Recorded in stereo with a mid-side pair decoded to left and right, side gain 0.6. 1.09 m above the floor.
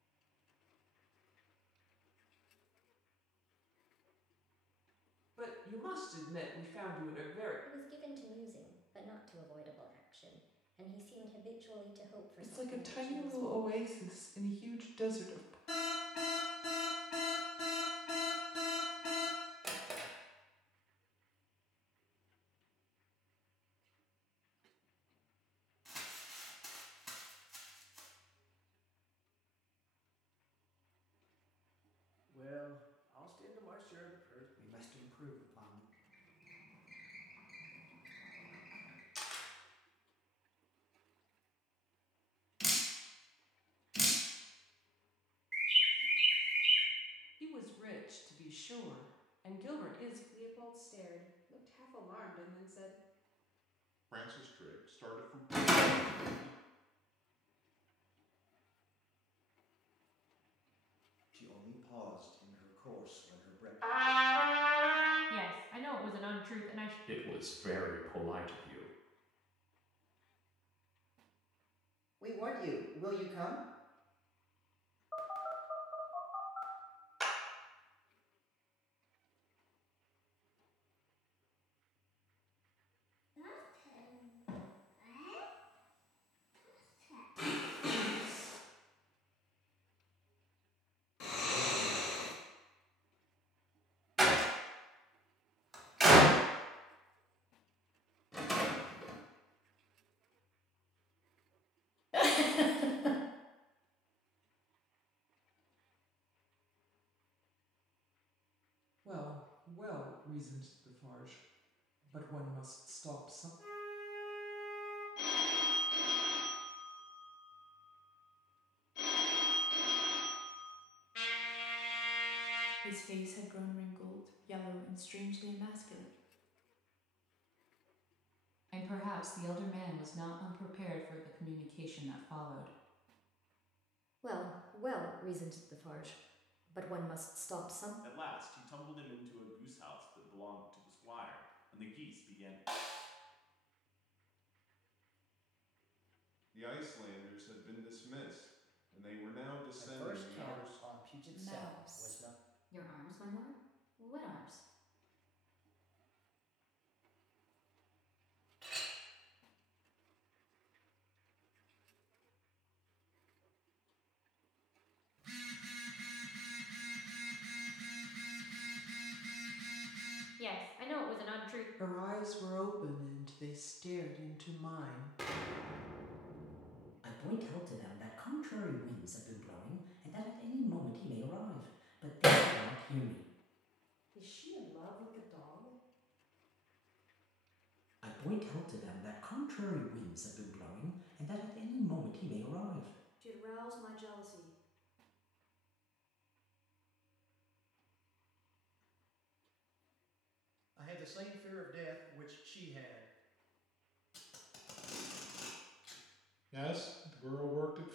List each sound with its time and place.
5.4 s a woman speaking: 20° right, 0.7 m
7.7 s a woman speaking: 15° right, 0.6 m
12.4 s a woman speaking: straight ahead, 0.6 m
15.7 s an alarm: 65° left, 0.8 m
19.6 s a drawer: 15° right, 0.6 m
25.9 s crumpling: 5° right, 0.8 m
32.3 s a man speaking: 25° right, 0.6 m
34.6 s a man speaking: 25° left, 0.6 m
35.9 s a squeak: 5° right, 0.8 m
39.1 s a camera shutter: 25° left, 0.6 m
42.6 s dripping: 10° right, 0.7 m
45.5 s a bird: 15° right, 0.7 m
47.4 s a woman speaking: 40° left, 0.6 m
50.3 s a woman speaking: 15° left, 0.6 m
54.1 s a man speaking: 30° right, 0.6 m
55.5 s a rattle: 5° right, 0.8 m
61.3 s a man speaking: 60° left, 0.6 m
63.8 s a trumpet: 5° left, 0.7 m
65.3 s a woman speaking: 5° right, 0.8 m
67.1 s a man speaking: 5° right, 0.7 m
72.2 s a man speaking: 20° right, 0.6 m
75.1 s a phone buzzing: 15° left, 0.6 m
77.2 s a clap: 15° right, 0.7 m
83.4 s a child speaking: 45° left, 0.7 m
87.4 s throat clearing: 15° left, 0.6 m
91.2 s snoring: 60° left, 0.6 m
94.2 s a door slam: 25° right, 0.6 m
98.3 s a rattle: straight ahead, 0.7 m
102.1 s a giggle: 30° left, 0.6 m
109.0 s a woman speaking: 30° right, 0.6 m
113.6 s a flute: 5° right, 0.8 m
115.2 s a phone ringing: 65° left, 0.6 m
121.2 s a trumpet: 60° left, 0.6 m
122.8 s a woman speaking: 70° left, 0.5 m
128.7 s a woman speaking: 5° right, 0.8 m
134.2 s a woman speaking: 10° right, 0.5 m
138.0 s a man speaking: 35° left, 0.6 m
142.7 s a snare drum: 5° right, 0.8 m
146.5 s a man speaking: 10° right, 0.8 m
149.8 s a man speaking: 25° right, 0.5 m
151.3 s a woman speaking: 40° right, 0.5 m
152.7 s a woman speaking: 40° left, 0.5 m
158.6 s a clink: 25° right, 0.6 m
165.2 s a phone buzzing: 45° right, 0.5 m
170.4 s a woman speaking: 40° left, 0.6 m
171.8 s a woman speaking: 20° left, 0.6 m
175.2 s an explosion: 5° right, 0.5 m
177.0 s a man speaking: 50° left, 0.7 m
182.2 s hammering: 5° left, 0.5 m
184.2 s a woman speaking: 65° left, 0.6 m
188.0 s a man speaking: 10° left, 0.7 m
193.2 s a woman speaking: 20° left, 0.5 m
200.8 s a man speaking: 60° right, 0.5 m
204.1 s tape being pulled: 45° left, 0.6 m
206.5 s a man speaking: 15° right, 0.7 m